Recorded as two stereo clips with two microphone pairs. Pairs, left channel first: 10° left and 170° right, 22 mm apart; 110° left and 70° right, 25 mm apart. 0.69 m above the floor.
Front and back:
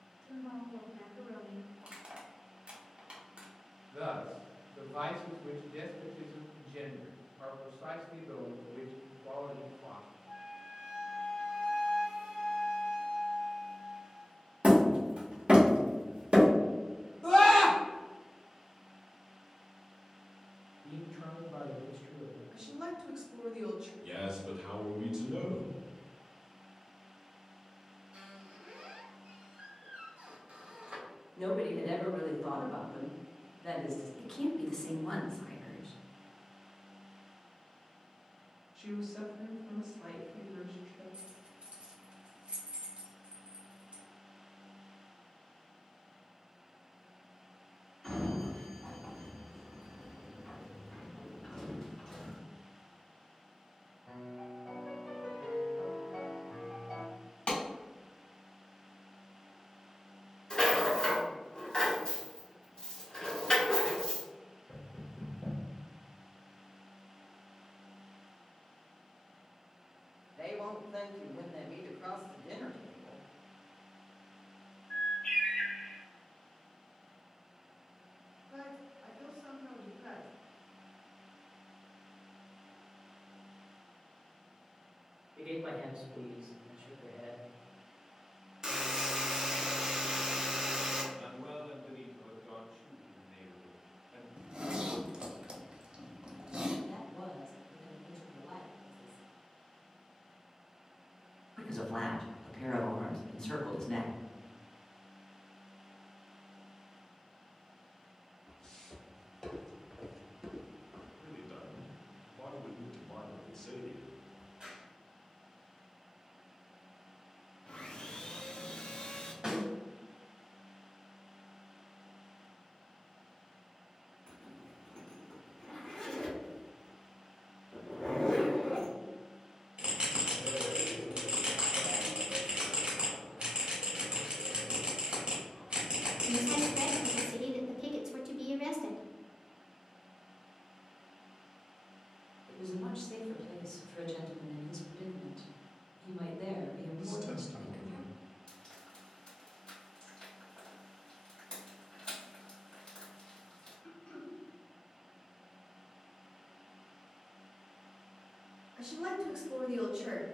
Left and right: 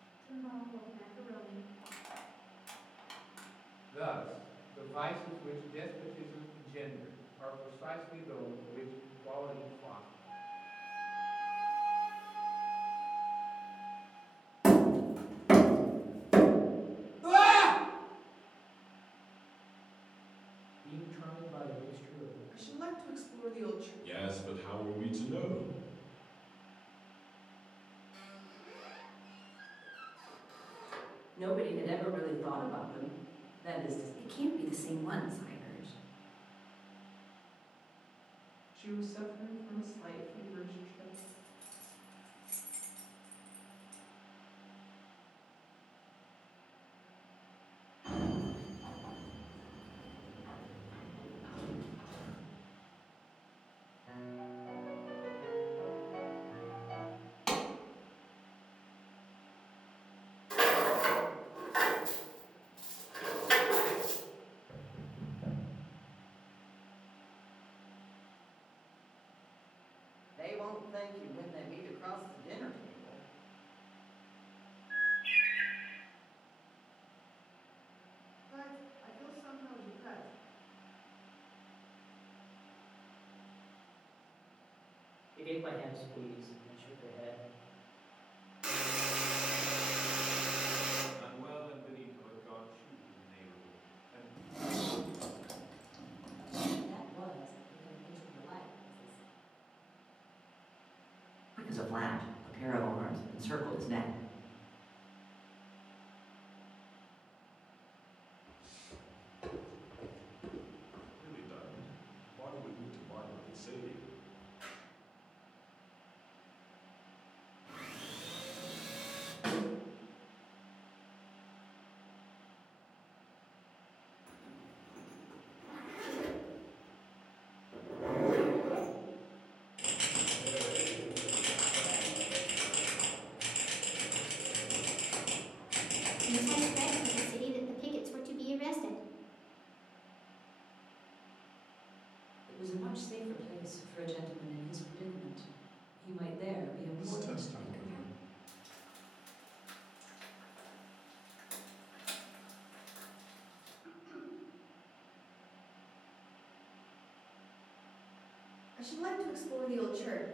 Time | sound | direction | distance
0.2 | a woman speaking | 130° right | 1.6 m
1.8 | crushing | 175° right | 0.7 m
3.9 | a man speaking | 155° left | 1.0 m
10.3 | a flute | 40° right | 1.4 m
14.6 | hammering | 145° right | 0.9 m
17.2 | a scream | 20° right | 1.6 m
20.8 | a man speaking | 10° right | 0.8 m
22.5 | a woman speaking | 120° right | 0.7 m
24.0 | a man speaking | 135° left | 0.7 m
28.1 | a squeak | 165° right | 1.1 m
31.4 | a woman speaking | 40° right | 1.1 m
34.2 | a woman speaking | 35° left | 0.6 m
38.8 | a woman speaking | 120° right | 1.0 m
41.1 | keys jangling | 170° left | 1.3 m
48.0 | a sliding door | 55° right | 1.6 m
54.1 | a piano | 125° right | 1.5 m
57.5 | a clap | 35° left | 1.1 m
60.5 | a rattle | 40° left | 1.5 m
64.7 | knocking | 20° left | 0.9 m
70.4 | a woman speaking | 105° right | 1.2 m
74.9 | a bird | 20° left | 1.1 m
78.5 | a woman speaking | 125° right | 1.6 m
85.4 | a man speaking | 175° right | 1.1 m
88.6 | a buzzer | 115° right | 0.7 m
91.1 | a man speaking | 110° right | 1.5 m
94.4 | a zipper | straight behind | 0.5 m
96.8 | a woman speaking | 65° right | 1.5 m
101.6 | a man speaking | 50° left | 1.0 m
108.5 | footsteps | 45° right | 1.5 m
111.2 | a man speaking | 55° left | 0.7 m
114.4 | a crack | 120° right | 1.4 m
117.7 | sawing | 5° right | 0.5 m
119.4 | a snare drum | 125° right | 1.8 m
124.3 | a zipper | 35° right | 1.3 m
129.8 | a bell | 135° right | 1.1 m
136.3 | a woman speaking | 140° left | 0.5 m
142.5 | a woman speaking | 30° left | 1.0 m
147.0 | a man speaking | 115° right | 0.6 m
148.5 | frying | 15° right | 1.5 m
153.8 | throat clearing | 25° left | 0.5 m
158.8 | a woman speaking | 115° right | 1.1 m